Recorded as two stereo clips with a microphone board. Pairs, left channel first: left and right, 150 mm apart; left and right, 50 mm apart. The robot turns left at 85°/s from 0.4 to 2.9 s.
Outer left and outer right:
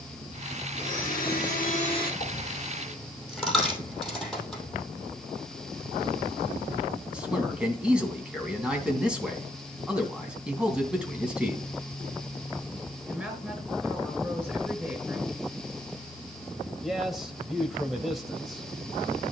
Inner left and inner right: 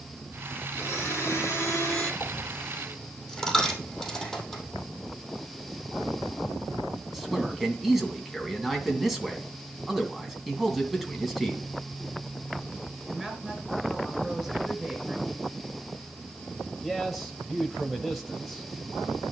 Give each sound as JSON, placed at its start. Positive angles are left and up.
{"t": 0.7, "sound": "a blender", "azimuth_deg": 140, "distance_m": 5.5}
{"t": 2.2, "sound": "a dropped coin", "side_deg": 60, "distance_m": 3.0}
{"t": 7.1, "sound": "a man speaking", "side_deg": -5, "distance_m": 2.5}
{"t": 13.1, "sound": "a woman speaking", "side_deg": -10, "distance_m": 4.5}
{"t": 16.8, "sound": "a man speaking", "side_deg": 0, "distance_m": 1.0}